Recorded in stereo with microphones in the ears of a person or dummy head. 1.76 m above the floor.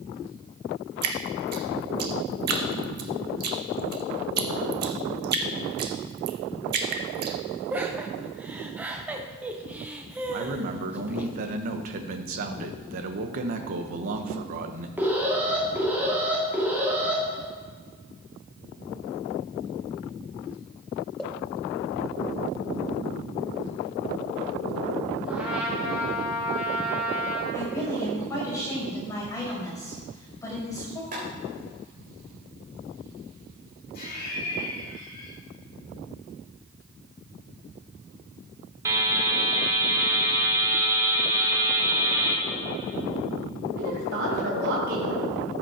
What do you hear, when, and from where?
1.0 s dripping: 60° right (ahead or behind), 1.0 m
7.7 s laughter: 10° right (ahead or behind), 0.8 m
10.3 s a man speaking: 50° right (ahead or behind), 1.0 m
15.0 s an alarm: 15° right (ahead or behind), 2.5 m
21.2 s a pop: 10° left (ahead or behind), 1.0 m
25.2 s a trumpet: 10° right (ahead or behind), 1.7 m
27.5 s a woman speaking: 15° left (ahead or behind), 5 m
31.1 s boiling: 50° right (ahead or behind), 5 m
33.9 s laughter: 50° left (ahead or behind), 4.5 m
38.9 s a buzzer: 15° right (ahead or behind), 1.7 m
43.8 s a woman speaking: 70° right (ahead or behind), 3 m